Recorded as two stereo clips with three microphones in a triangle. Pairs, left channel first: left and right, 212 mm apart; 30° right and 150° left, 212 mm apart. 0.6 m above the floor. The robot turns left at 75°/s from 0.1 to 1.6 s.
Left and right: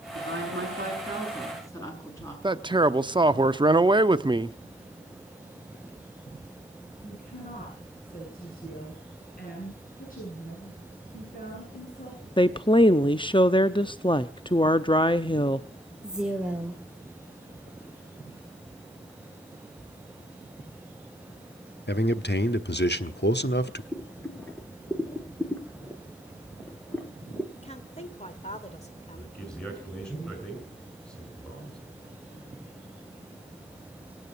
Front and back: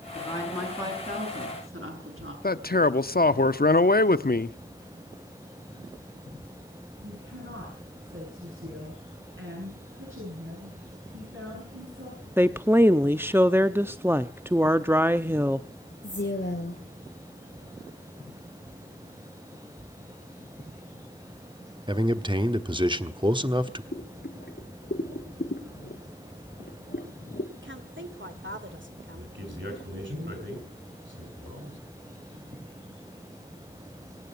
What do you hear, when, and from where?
0.1 s a woman speaking: 85° right, 6 m; by 2.3 s 165° left, 6 m
2.4 s a man speaking: 30° right, 0.7 m
7.0 s a woman speaking: 140° left, 8.5 m
12.4 s a woman speaking: 90° left, 0.6 m
16.0 s a woman speaking: 5° right, 2.5 m
21.9 s a man speaking: 90° left, 1.1 m
23.9 s boiling: 10° left, 2.5 m
27.6 s a woman speaking: 145° left, 2 m
29.1 s a man speaking: 175° left, 7.5 m